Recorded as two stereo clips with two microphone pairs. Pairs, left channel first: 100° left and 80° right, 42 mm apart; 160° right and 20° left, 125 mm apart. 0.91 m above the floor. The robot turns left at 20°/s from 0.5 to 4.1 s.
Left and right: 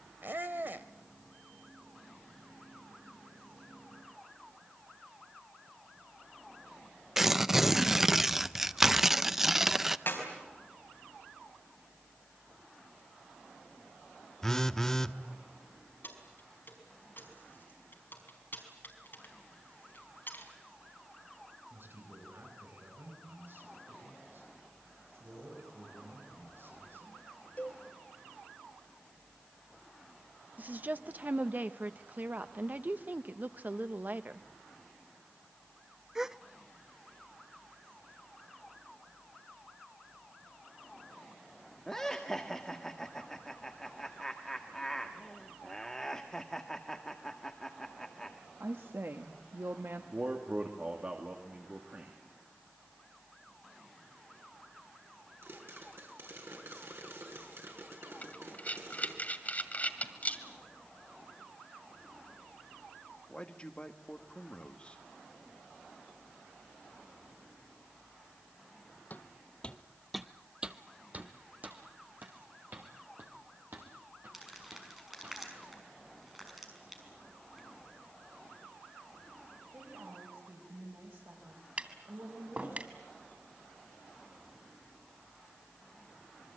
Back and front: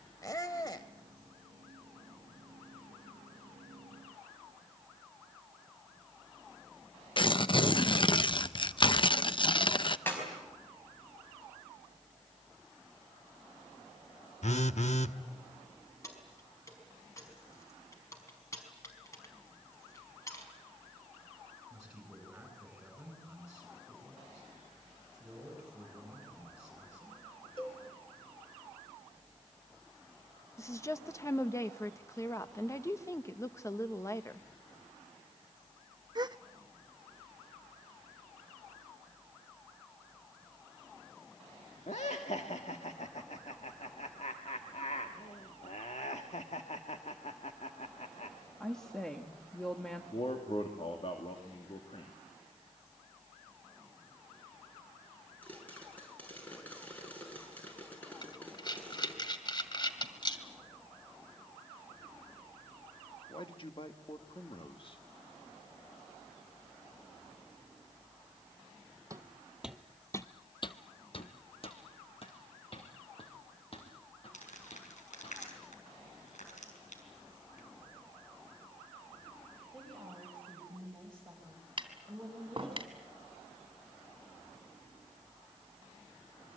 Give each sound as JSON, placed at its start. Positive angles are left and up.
{"t": 0.2, "sound": "a squeak", "azimuth_deg": -100, "distance_m": 1.1}
{"t": 7.2, "sound": "tearing paper", "azimuth_deg": -150, "distance_m": 0.5}
{"t": 10.1, "sound": "a clap", "azimuth_deg": 130, "distance_m": 4.5}
{"t": 14.4, "sound": "a phone buzzing", "azimuth_deg": 180, "distance_m": 0.8}
{"t": 16.0, "sound": "keys jangling", "azimuth_deg": 135, "distance_m": 4.5}
{"t": 21.7, "sound": "a man speaking", "azimuth_deg": -60, "distance_m": 8.5}
{"t": 27.6, "sound": "a cowbell", "azimuth_deg": 155, "distance_m": 6.5}
{"t": 30.6, "sound": "a woman speaking", "azimuth_deg": -95, "distance_m": 0.8}
{"t": 36.1, "sound": "a gasp", "azimuth_deg": -10, "distance_m": 0.6}
{"t": 41.9, "sound": "laughter", "azimuth_deg": 180, "distance_m": 1.4}
{"t": 48.6, "sound": "a woman speaking", "azimuth_deg": -70, "distance_m": 1.3}
{"t": 50.1, "sound": "a man speaking", "azimuth_deg": -130, "distance_m": 2.0}
{"t": 55.4, "sound": "a pop", "azimuth_deg": -80, "distance_m": 5.5}
{"t": 58.2, "sound": "breathing", "azimuth_deg": 150, "distance_m": 1.9}
{"t": 63.3, "sound": "a man speaking", "azimuth_deg": 160, "distance_m": 1.8}
{"t": 69.1, "sound": "footsteps", "azimuth_deg": 75, "distance_m": 1.4}
{"t": 74.3, "sound": "crumpling", "azimuth_deg": -165, "distance_m": 5.5}
{"t": 79.7, "sound": "a woman speaking", "azimuth_deg": -75, "distance_m": 5.5}
{"t": 81.8, "sound": "tapping", "azimuth_deg": -25, "distance_m": 2.5}